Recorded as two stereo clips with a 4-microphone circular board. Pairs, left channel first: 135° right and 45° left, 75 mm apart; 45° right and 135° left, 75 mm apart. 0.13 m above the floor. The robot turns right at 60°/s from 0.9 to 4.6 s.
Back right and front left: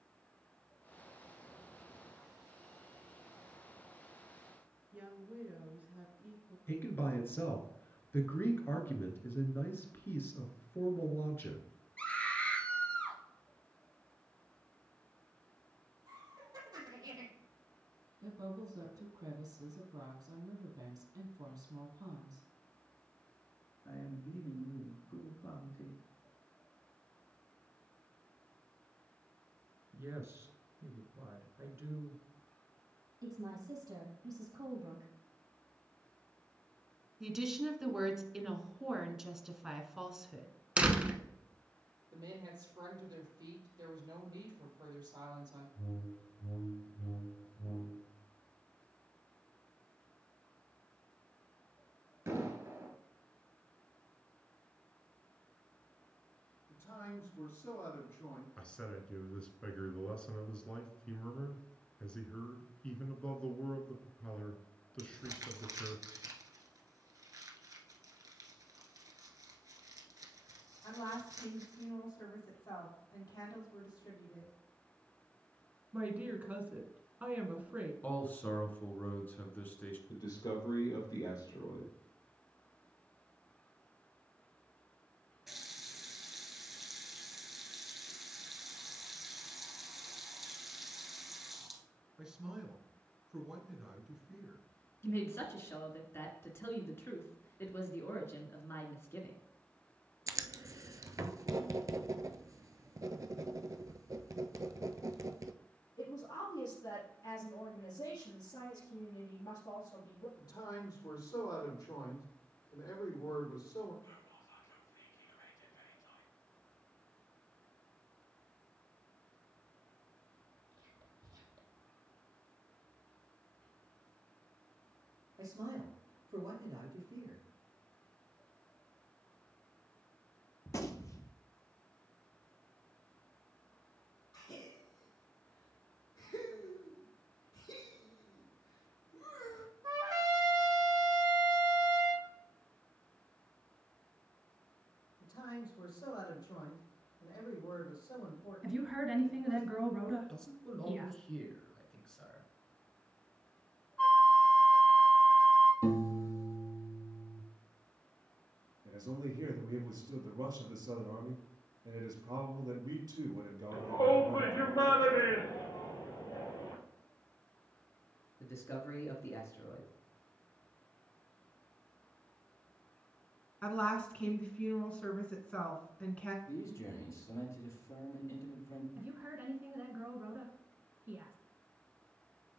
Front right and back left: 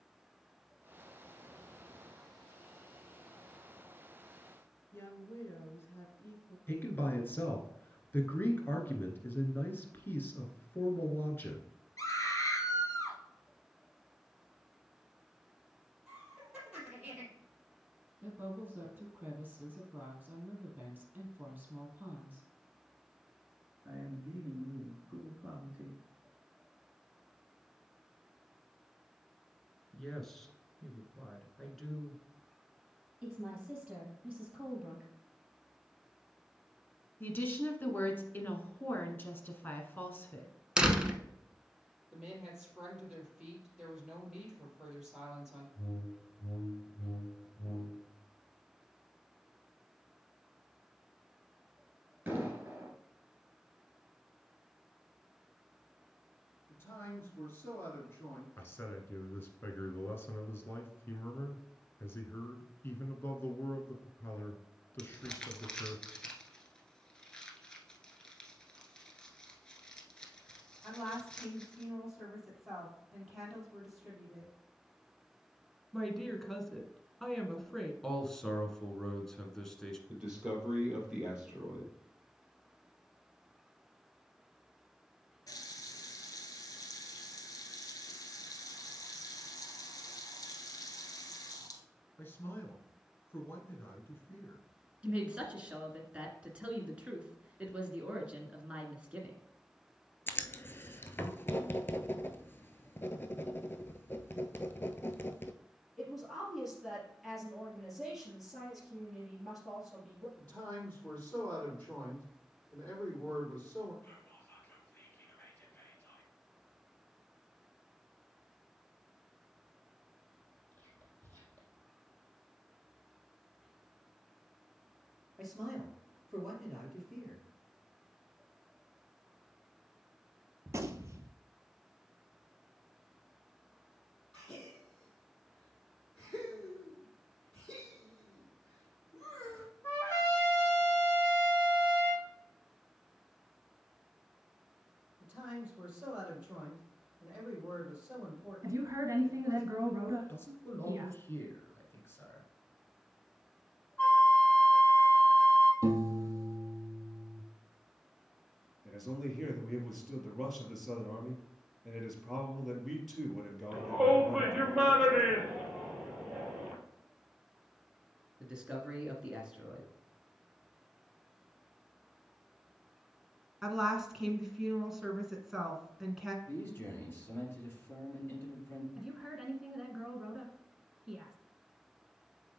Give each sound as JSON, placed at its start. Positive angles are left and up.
{"t": 4.9, "sound": "a woman speaking", "azimuth_deg": -10, "distance_m": 1.8}
{"t": 6.7, "sound": "a man speaking", "azimuth_deg": -90, "distance_m": 1.4}
{"t": 12.0, "sound": "a scream", "azimuth_deg": -70, "distance_m": 2.0}
{"t": 16.1, "sound": "laughter", "azimuth_deg": 55, "distance_m": 3.5}
{"t": 18.2, "sound": "a woman speaking", "azimuth_deg": 70, "distance_m": 3.0}
{"t": 23.9, "sound": "a man speaking", "azimuth_deg": -165, "distance_m": 1.6}
{"t": 29.9, "sound": "a woman speaking", "azimuth_deg": 40, "distance_m": 1.4}
{"t": 33.2, "sound": "a woman speaking", "azimuth_deg": 65, "distance_m": 3.5}
{"t": 37.2, "sound": "a woman speaking", "azimuth_deg": -30, "distance_m": 1.2}
{"t": 40.8, "sound": "a door slam", "azimuth_deg": 80, "distance_m": 0.9}
{"t": 42.1, "sound": "a woman speaking", "azimuth_deg": 55, "distance_m": 3.5}
{"t": 45.8, "sound": "a whoosh", "azimuth_deg": -80, "distance_m": 1.8}
{"t": 52.3, "sound": "an explosion", "azimuth_deg": 80, "distance_m": 2.5}
{"t": 56.7, "sound": "a man speaking", "azimuth_deg": -90, "distance_m": 2.5}
{"t": 58.6, "sound": "a man speaking", "azimuth_deg": -70, "distance_m": 1.3}
{"t": 65.0, "sound": "crumpling", "azimuth_deg": 35, "distance_m": 1.2}
{"t": 70.8, "sound": "a woman speaking", "azimuth_deg": -135, "distance_m": 4.5}
{"t": 75.9, "sound": "a woman speaking", "azimuth_deg": 40, "distance_m": 1.2}
{"t": 78.0, "sound": "a man speaking", "azimuth_deg": -120, "distance_m": 1.3}
{"t": 80.1, "sound": "a man speaking", "azimuth_deg": -145, "distance_m": 3.5}
{"t": 85.5, "sound": "a running tap", "azimuth_deg": -40, "distance_m": 1.3}
{"t": 92.2, "sound": "a man speaking", "azimuth_deg": -30, "distance_m": 1.8}
{"t": 95.0, "sound": "a woman speaking", "azimuth_deg": -160, "distance_m": 2.0}
{"t": 100.3, "sound": "writing", "azimuth_deg": 10, "distance_m": 0.5}
{"t": 106.0, "sound": "a woman speaking", "azimuth_deg": -135, "distance_m": 3.0}
{"t": 110.4, "sound": "a man speaking", "azimuth_deg": -115, "distance_m": 4.0}
{"t": 114.0, "sound": "whispering", "azimuth_deg": -105, "distance_m": 3.0}
{"t": 120.7, "sound": "whispering", "azimuth_deg": 20, "distance_m": 4.0}
{"t": 125.4, "sound": "a man speaking", "azimuth_deg": 50, "distance_m": 3.0}
{"t": 130.7, "sound": "a gunshot", "azimuth_deg": 180, "distance_m": 0.7}
{"t": 134.3, "sound": "a gasp", "azimuth_deg": -120, "distance_m": 4.0}
{"t": 139.8, "sound": "a trumpet", "azimuth_deg": 15, "distance_m": 3.5}
{"t": 145.2, "sound": "a man speaking", "azimuth_deg": -150, "distance_m": 3.5}
{"t": 148.6, "sound": "a woman speaking", "azimuth_deg": 125, "distance_m": 1.7}
{"t": 150.3, "sound": "a man speaking", "azimuth_deg": -65, "distance_m": 2.0}
{"t": 154.0, "sound": "a flute", "azimuth_deg": -75, "distance_m": 1.0}
{"t": 155.8, "sound": "a piano", "azimuth_deg": 175, "distance_m": 1.0}
{"t": 158.8, "sound": "a man speaking", "azimuth_deg": 50, "distance_m": 2.5}
{"t": 163.7, "sound": "a shout", "azimuth_deg": -140, "distance_m": 4.0}
{"t": 168.4, "sound": "a man speaking", "azimuth_deg": -155, "distance_m": 2.0}
{"t": 173.6, "sound": "a woman speaking", "azimuth_deg": -150, "distance_m": 1.3}
{"t": 176.4, "sound": "a man speaking", "azimuth_deg": -105, "distance_m": 3.0}
{"t": 178.9, "sound": "a woman speaking", "azimuth_deg": 65, "distance_m": 1.1}